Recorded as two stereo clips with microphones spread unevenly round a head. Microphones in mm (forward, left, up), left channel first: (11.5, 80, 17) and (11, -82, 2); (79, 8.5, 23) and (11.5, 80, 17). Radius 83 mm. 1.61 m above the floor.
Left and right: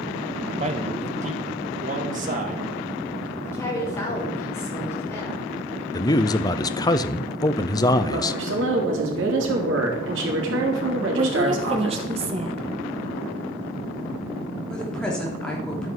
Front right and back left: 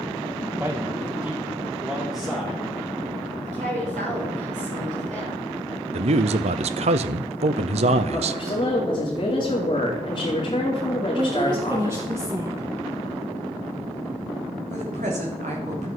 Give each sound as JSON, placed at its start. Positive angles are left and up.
{"t": 0.6, "sound": "a man speaking", "azimuth_deg": -150, "distance_m": 1.7}
{"t": 3.4, "sound": "a woman speaking", "azimuth_deg": 165, "distance_m": 5.5}
{"t": 5.9, "sound": "a man speaking", "azimuth_deg": 160, "distance_m": 0.7}
{"t": 8.1, "sound": "a woman speaking", "azimuth_deg": -110, "distance_m": 4.0}
{"t": 11.1, "sound": "a woman speaking", "azimuth_deg": -150, "distance_m": 1.4}
{"t": 14.7, "sound": "a woman speaking", "azimuth_deg": 175, "distance_m": 3.5}